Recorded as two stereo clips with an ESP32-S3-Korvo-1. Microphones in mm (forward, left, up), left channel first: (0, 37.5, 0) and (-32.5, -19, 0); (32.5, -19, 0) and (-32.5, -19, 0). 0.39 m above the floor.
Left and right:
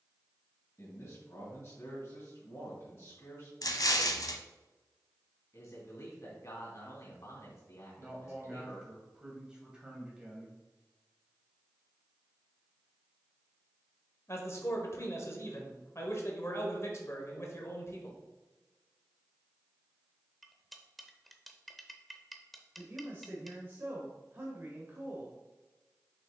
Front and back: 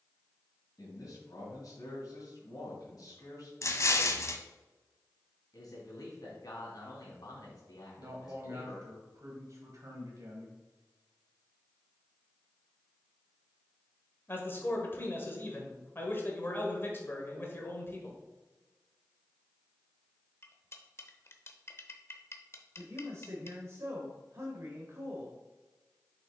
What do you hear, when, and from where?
0.8 s a man speaking: 25° left, 2.5 m
3.6 s an explosion: 40° left, 0.7 m
5.5 s a man speaking: 20° left, 3 m
8.0 s a man speaking: 165° left, 2.5 m
14.3 s a man speaking: 40° left, 1.4 m
20.4 s cutlery clinking: 30° right, 0.7 m
22.8 s a man speaking: 165° right, 1.2 m